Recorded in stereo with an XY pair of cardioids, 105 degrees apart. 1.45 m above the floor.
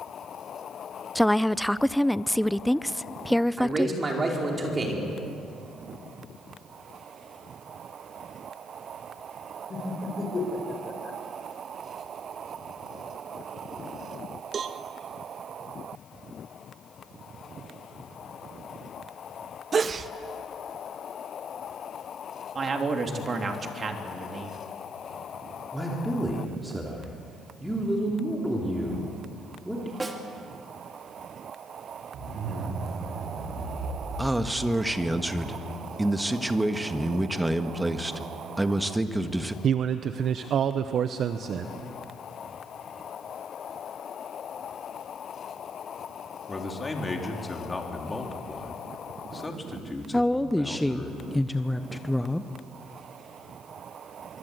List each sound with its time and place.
1.1 s a woman speaking: 5° left, 0.5 m
3.6 s a man speaking: 30° right, 4.5 m
9.7 s laughter: 35° left, 5.5 m
14.5 s a cowbell: 50° right, 1.2 m
19.7 s a sneeze: 35° right, 0.9 m
22.6 s a man speaking: 35° right, 3 m
25.7 s a man speaking: 5° right, 3.5 m
30.0 s a snare drum: 20° right, 3 m
32.1 s a zipper: 60° right, 9.5 m
34.2 s a man speaking: 10° right, 1.6 m
39.6 s a man speaking: 55° right, 0.9 m
46.5 s a man speaking: 20° left, 3.5 m
50.1 s a woman speaking: 5° left, 0.9 m